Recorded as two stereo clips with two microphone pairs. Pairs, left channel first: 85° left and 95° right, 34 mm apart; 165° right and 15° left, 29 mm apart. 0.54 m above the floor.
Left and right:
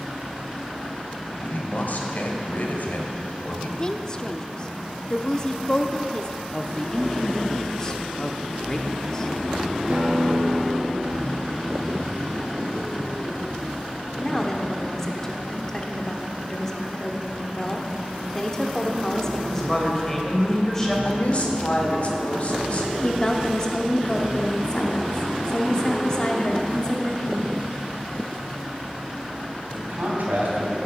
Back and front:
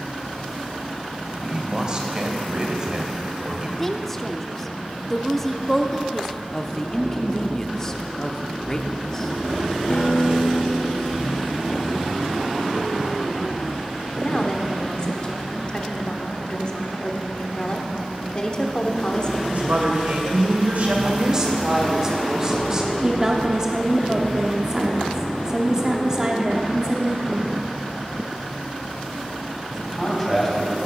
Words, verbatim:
We must get rid of him. Think, strangers. The woozy folded of the inconvenience of greatness. Now that everyone was touching the bottom of his umbrella, then he took hold of Holly's hand. Mother, can you move your ship? A new supply of explosives. He felt that his only hope lay in silence, so he sat beside her and considered it.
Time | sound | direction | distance
1.4 | a man speaking | 70° left | 1.9 m
3.8 | a woman speaking | 115° left | 0.7 m
6.5 | a woman speaking | 135° left | 0.8 m
9.9 | a guitar | 145° right | 2 m
14.2 | a woman speaking | 150° left | 1.3 m
19.5 | a woman speaking | 10° left | 2.5 m
21.1 | a woman speaking | 70° left | 1.6 m
23.0 | a woman speaking | 50° left | 1.1 m
29.7 | a man speaking | 85° right | 3 m